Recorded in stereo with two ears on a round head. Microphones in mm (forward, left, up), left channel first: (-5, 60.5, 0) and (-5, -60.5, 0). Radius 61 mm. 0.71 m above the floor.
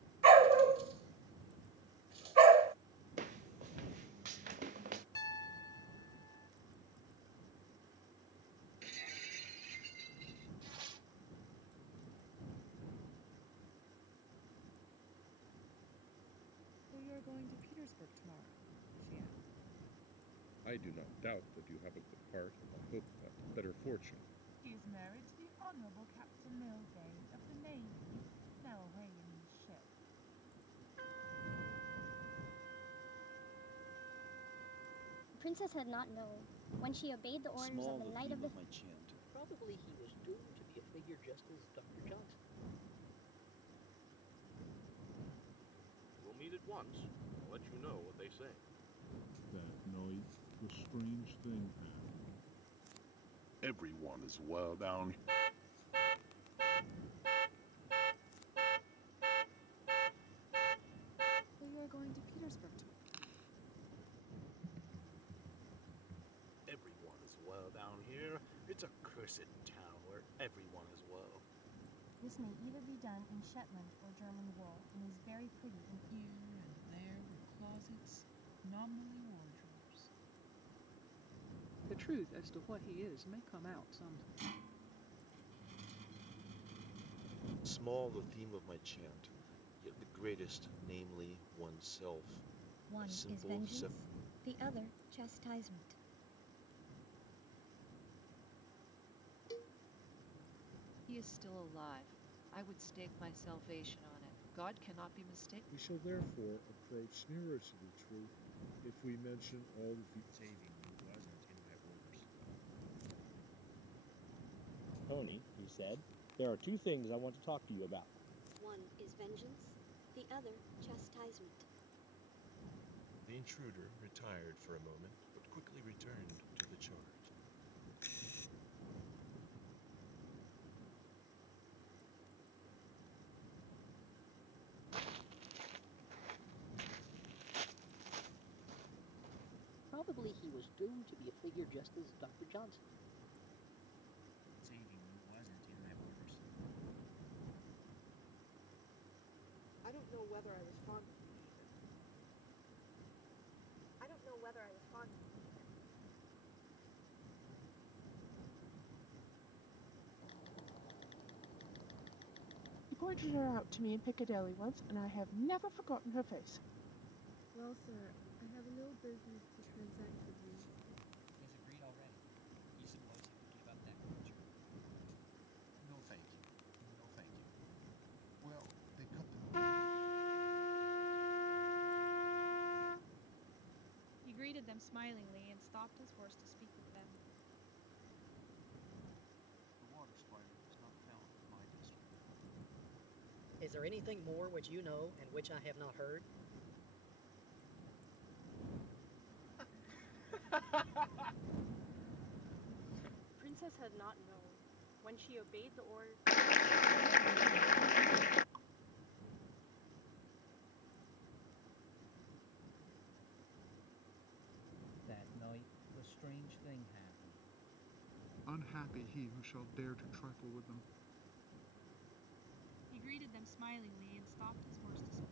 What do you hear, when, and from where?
0.2 s a dog barking: 40° right (ahead or behind)
3.2 s footsteps: 55° right (ahead or behind); by 5.0 s 60° right (ahead or behind)
5.2 s a piano: 30° left (ahead or behind)
8.8 s breaking glass: 60° right (ahead or behind)
10.6 s tearing paper: 35° right (ahead or behind)
16.9 s a woman speaking: 15° right (ahead or behind)
20.6 s a man speaking: 55° left (ahead or behind)
24.6 s a woman speaking: 20° right (ahead or behind)
31.0 s a trumpet: 80° right
35.3 s a woman speaking: 30° left (ahead or behind)
37.6 s a man speaking: 50° right (ahead or behind)
39.3 s a man speaking: 65° left (ahead or behind)
46.1 s a man speaking: 10° right (ahead or behind)
49.5 s a man speaking: 50° left (ahead or behind)
53.6 s a man speaking: 15° right (ahead or behind)
55.3 s an alarm: 65° right (ahead or behind)
61.6 s a woman speaking: 30° left (ahead or behind)
63.0 s crushing: 10° right (ahead or behind)
64.4 s typing on a keyboard: 80° right
66.7 s a man speaking: 15° right (ahead or behind)
72.2 s a woman speaking: 25° right (ahead or behind)
76.1 s a woman speaking: 80° right
81.9 s a woman speaking: centre (ahead or behind)
84.4 s a rattle: 60° right (ahead or behind)
87.7 s a man speaking: centre (ahead or behind)
92.9 s a woman speaking: 60° right (ahead or behind)
99.5 s a cowbell: 30° left (ahead or behind)
101.1 s a woman speaking: 5° left (ahead or behind)
105.7 s a man speaking: 70° left (ahead or behind)
110.3 s a man speaking: 65° right (ahead or behind)
115.1 s a man speaking: 30° left (ahead or behind)
118.6 s a woman speaking: 50° right (ahead or behind)
123.3 s a man speaking: 80° right
126.3 s a camera shutter: 15° left (ahead or behind)
134.9 s footsteps: 40° right (ahead or behind); by 139.6 s 55° right (ahead or behind)
139.9 s a man speaking: 35° left (ahead or behind)
144.6 s a man speaking: 80° left
149.8 s a woman speaking: 50° left (ahead or behind)
154.0 s a woman speaking: 10° left (ahead or behind)
160.2 s typing on a keyboard: 40° left (ahead or behind)
162.9 s a woman speaking: 30° left (ahead or behind)
167.5 s a woman speaking: 20° left (ahead or behind)
171.4 s a man speaking: 50° right (ahead or behind)
175.8 s a man speaking: 30° right (ahead or behind)
179.5 s a trumpet: 50° left (ahead or behind)
184.2 s a woman speaking: 50° right (ahead or behind)
189.8 s a man speaking: 30° right (ahead or behind)
193.6 s a man speaking: 55° right (ahead or behind)
199.3 s laughter: 10° left (ahead or behind)
203.3 s a woman speaking: 15° right (ahead or behind)
206.3 s a clap: 60° left (ahead or behind)
208.5 s dripping: 25° right (ahead or behind)
215.1 s a man speaking: 70° left (ahead or behind)
218.5 s a man speaking: 5° left (ahead or behind)
222.9 s a woman speaking: 55° right (ahead or behind)